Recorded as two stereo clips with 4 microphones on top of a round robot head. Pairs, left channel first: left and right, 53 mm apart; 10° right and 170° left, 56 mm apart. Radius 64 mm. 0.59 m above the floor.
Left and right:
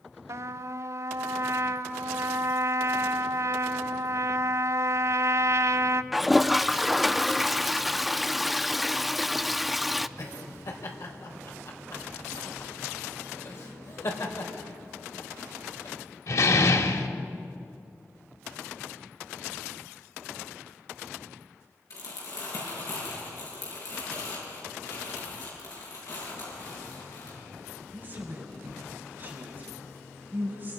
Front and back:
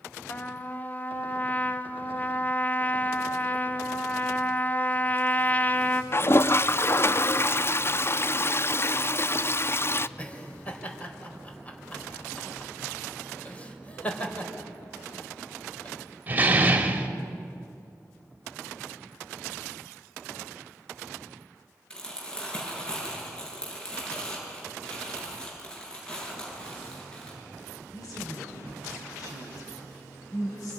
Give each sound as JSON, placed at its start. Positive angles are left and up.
{"t": 0.3, "sound": "a trumpet", "azimuth_deg": -70, "distance_m": 0.8}
{"t": 6.1, "sound": "a toilet flushing", "azimuth_deg": 0, "distance_m": 0.5}
{"t": 10.2, "sound": "laughter", "azimuth_deg": 55, "distance_m": 3.5}
{"t": 16.3, "sound": "a door slam", "azimuth_deg": 110, "distance_m": 1.9}
{"t": 21.9, "sound": "crumpling", "azimuth_deg": 65, "distance_m": 7.5}
{"t": 27.9, "sound": "a woman speaking", "azimuth_deg": -35, "distance_m": 4.5}